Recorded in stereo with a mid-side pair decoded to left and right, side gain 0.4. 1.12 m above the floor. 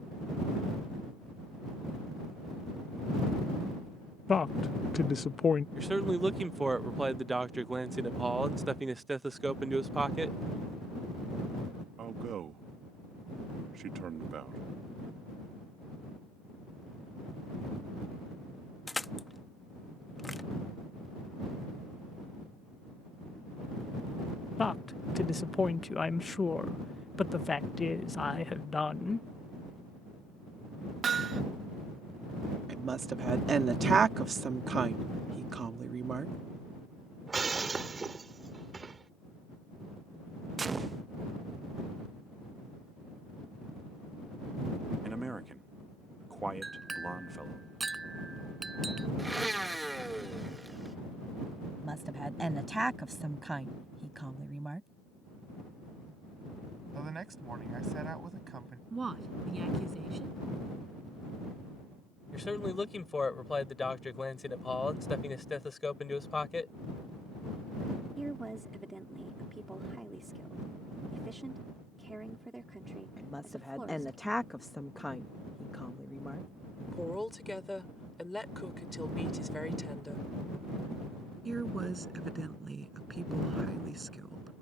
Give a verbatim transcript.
Shocked to disappoint. You're certainly looking for it, replied the doctor, glancing at Paul and stuffing his stethoscope into his pocket. I'll go. She turned about. Shocked to disappoint you, I'm sure, but the fact is, I have done. Must have had an attack of some kind, he calmly remarked. An American, a quiet, blonde fellow. Must have had an attack of some kind, he calmly remarked. So the next morning I set out with a company. What? The accusation? You're certainly looking for it, replied the doctor, glancing at Paul and stuffing his stethoscope into his pocket. Here was evidently a people highly skilled, efficient, caring for their country. It must have had an attack of some kind, he calmly remarked. Pour all together and let cook until meat is very tender. Here was evidently a people highly skilled,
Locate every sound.
4.3 s a woman speaking: 45° left
5.8 s a man speaking: 20° right
12.0 s a man speaking: 65° right
18.9 s crushing: 20° left
24.6 s a woman speaking: 30° left
31.0 s hammering: 55° right
32.7 s a woman speaking: 45° right
37.3 s breaking glass: 35° right
40.6 s a gunshot: 35° right
45.0 s a man speaking: 15° right
46.6 s a clink: 25° right
49.2 s a blender: 10° right
51.8 s a woman speaking: 15° right
56.9 s a man speaking: 40° right
58.9 s a woman speaking: 30° right
62.3 s a man speaking: 30° left
68.2 s a woman speaking: 20° right
73.2 s a woman speaking: 10° left
76.9 s a woman speaking: 15° left
81.5 s a woman speaking: 30° right